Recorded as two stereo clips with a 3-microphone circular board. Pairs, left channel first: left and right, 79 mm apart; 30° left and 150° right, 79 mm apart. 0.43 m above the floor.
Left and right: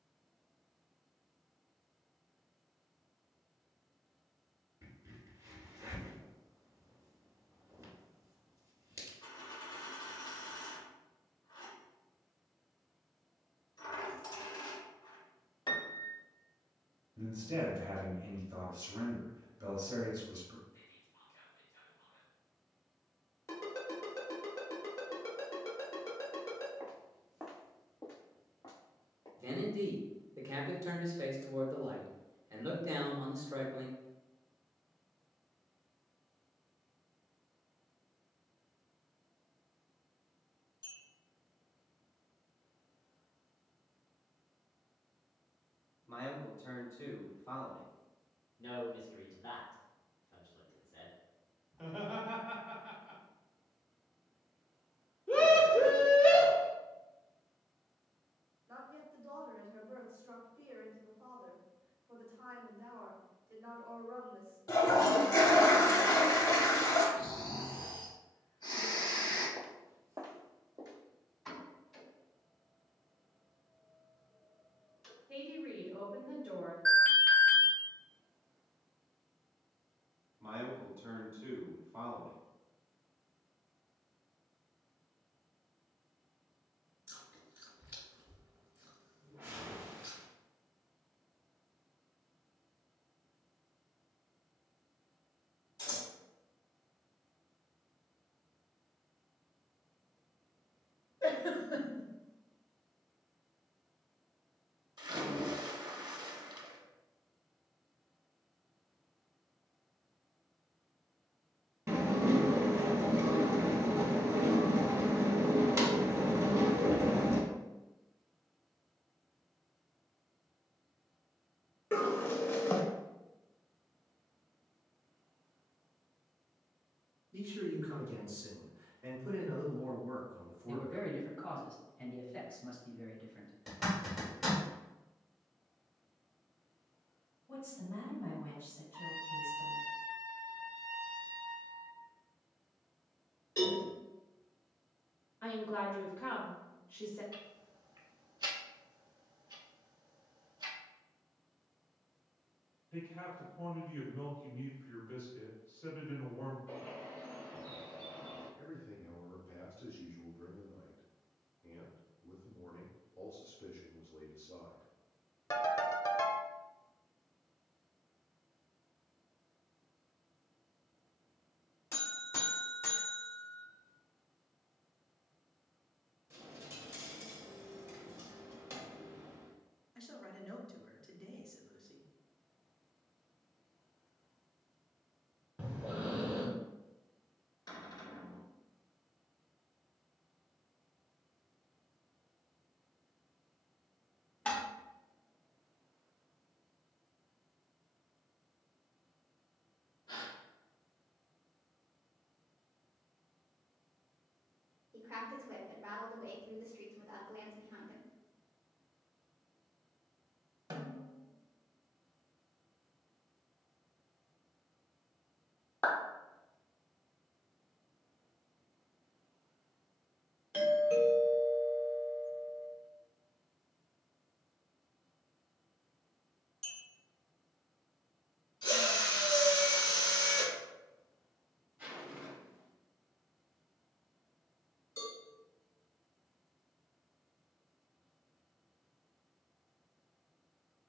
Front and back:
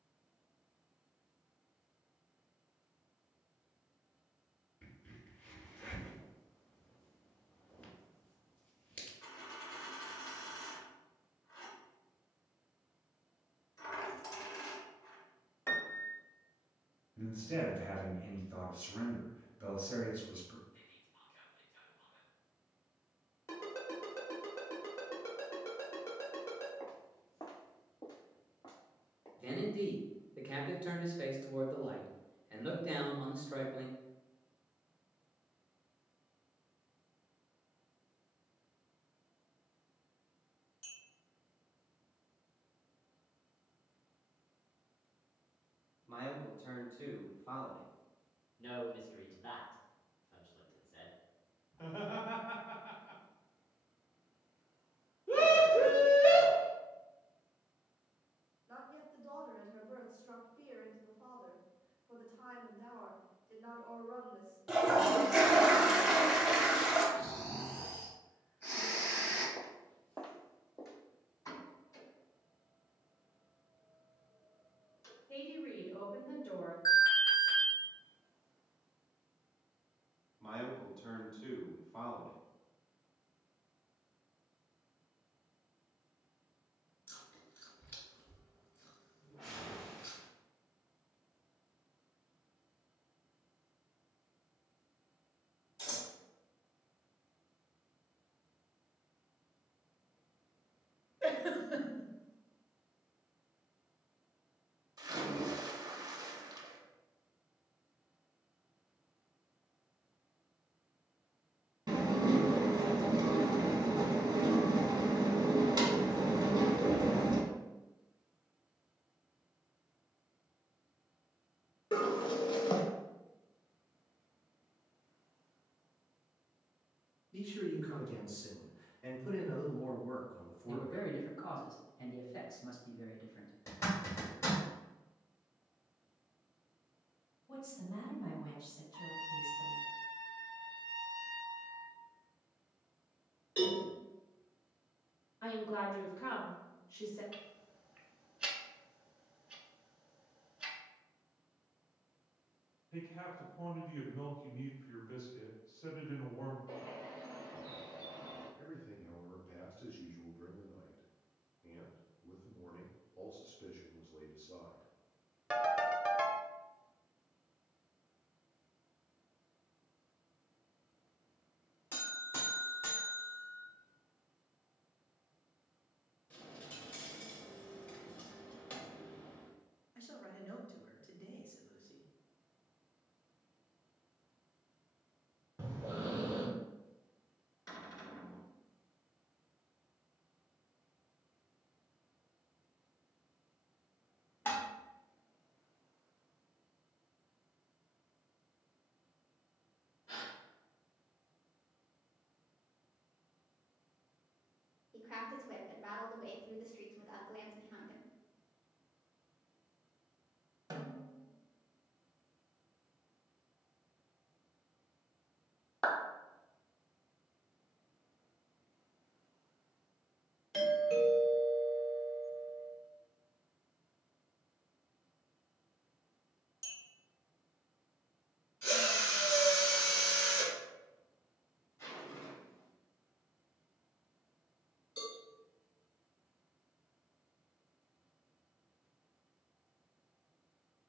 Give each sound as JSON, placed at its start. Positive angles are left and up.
{"t": 4.8, "sound": "a crack", "azimuth_deg": -45, "distance_m": 1.4}
{"t": 9.2, "sound": "a dropped coin", "azimuth_deg": 75, "distance_m": 2.0}
{"t": 15.7, "sound": "a piano", "azimuth_deg": 85, "distance_m": 0.6}
{"t": 17.2, "sound": "a man speaking", "azimuth_deg": -85, "distance_m": 1.5}
{"t": 20.7, "sound": "whispering", "azimuth_deg": 85, "distance_m": 1.5}
{"t": 23.5, "sound": "a ringtone", "azimuth_deg": 65, "distance_m": 1.1}
{"t": 26.8, "sound": "footsteps", "azimuth_deg": -35, "distance_m": 1.5}
{"t": 29.4, "sound": "a man speaking", "azimuth_deg": -90, "distance_m": 0.9}
{"t": 40.8, "sound": "a clink", "azimuth_deg": 90, "distance_m": 1.9}
{"t": 46.1, "sound": "a man speaking", "azimuth_deg": 70, "distance_m": 1.3}
{"t": 48.6, "sound": "a man speaking", "azimuth_deg": 100, "distance_m": 2.0}
{"t": 51.7, "sound": "laughter", "azimuth_deg": -20, "distance_m": 1.5}
{"t": 55.3, "sound": "a scream", "azimuth_deg": 50, "distance_m": 1.0}
{"t": 58.7, "sound": "a woman speaking", "azimuth_deg": -95, "distance_m": 1.5}
{"t": 64.7, "sound": "a toilet flushing", "azimuth_deg": 125, "distance_m": 0.7}
{"t": 67.2, "sound": "snoring", "azimuth_deg": 90, "distance_m": 1.5}
{"t": 69.6, "sound": "footsteps", "azimuth_deg": -5, "distance_m": 0.6}
{"t": 71.5, "sound": "a pop", "azimuth_deg": 0, "distance_m": 1.7}
{"t": 75.3, "sound": "a woman speaking", "azimuth_deg": -25, "distance_m": 1.7}
{"t": 76.8, "sound": "an alarm", "azimuth_deg": 20, "distance_m": 1.2}
{"t": 80.4, "sound": "a man speaking", "azimuth_deg": -50, "distance_m": 1.6}
{"t": 87.1, "sound": "chewing", "azimuth_deg": -35, "distance_m": 1.4}
{"t": 89.2, "sound": "a whoosh", "azimuth_deg": -55, "distance_m": 1.0}
{"t": 95.8, "sound": "scissors", "azimuth_deg": 60, "distance_m": 1.9}
{"t": 101.2, "sound": "a giggle", "azimuth_deg": 120, "distance_m": 0.6}
{"t": 105.0, "sound": "a splash", "azimuth_deg": -115, "distance_m": 0.6}
{"t": 111.9, "sound": "dishes clattering", "azimuth_deg": -135, "distance_m": 1.0}
{"t": 121.9, "sound": "a bird", "azimuth_deg": 30, "distance_m": 0.5}
{"t": 127.3, "sound": "a man speaking", "azimuth_deg": -60, "distance_m": 1.6}
{"t": 130.7, "sound": "a man speaking", "azimuth_deg": 25, "distance_m": 1.7}
{"t": 133.7, "sound": "a zipper", "azimuth_deg": -5, "distance_m": 1.6}
{"t": 137.5, "sound": "a woman speaking", "azimuth_deg": 35, "distance_m": 2.0}
{"t": 138.9, "sound": "a trumpet", "azimuth_deg": -30, "distance_m": 1.7}
{"t": 143.6, "sound": "a cowbell", "azimuth_deg": 75, "distance_m": 1.7}
{"t": 145.4, "sound": "a woman speaking", "azimuth_deg": 45, "distance_m": 1.4}
{"t": 147.3, "sound": "ticking", "azimuth_deg": -70, "distance_m": 1.1}
{"t": 152.9, "sound": "a man speaking", "azimuth_deg": 40, "distance_m": 1.9}
{"t": 156.7, "sound": "a bird", "azimuth_deg": 35, "distance_m": 1.5}
{"t": 158.6, "sound": "a man speaking", "azimuth_deg": 75, "distance_m": 1.0}
{"t": 165.5, "sound": "a ringtone", "azimuth_deg": 130, "distance_m": 0.6}
{"t": 171.9, "sound": "a buzzer", "azimuth_deg": 70, "distance_m": 1.3}
{"t": 176.3, "sound": "a dropped coin", "azimuth_deg": -40, "distance_m": 0.8}
{"t": 179.9, "sound": "a man speaking", "azimuth_deg": 15, "distance_m": 0.8}
{"t": 185.6, "sound": "breathing", "azimuth_deg": -135, "distance_m": 1.0}
{"t": 187.7, "sound": "a cupboard door", "azimuth_deg": 70, "distance_m": 2.0}
{"t": 194.4, "sound": "dishes clattering", "azimuth_deg": 35, "distance_m": 0.5}
{"t": 200.1, "sound": "a gasp", "azimuth_deg": 75, "distance_m": 1.7}
{"t": 204.9, "sound": "a woman speaking", "azimuth_deg": -75, "distance_m": 1.6}
{"t": 210.7, "sound": "a snare drum", "azimuth_deg": -115, "distance_m": 0.8}
{"t": 215.8, "sound": "a clap", "azimuth_deg": 90, "distance_m": 0.6}
{"t": 220.5, "sound": "a doorbell", "azimuth_deg": -60, "distance_m": 1.3}
{"t": 226.6, "sound": "a clink", "azimuth_deg": 15, "distance_m": 1.0}
{"t": 228.6, "sound": "a drill", "azimuth_deg": 85, "distance_m": 1.8}
{"t": 231.8, "sound": "a zipper", "azimuth_deg": -25, "distance_m": 1.2}
{"t": 235.0, "sound": "a cowbell", "azimuth_deg": 40, "distance_m": 1.9}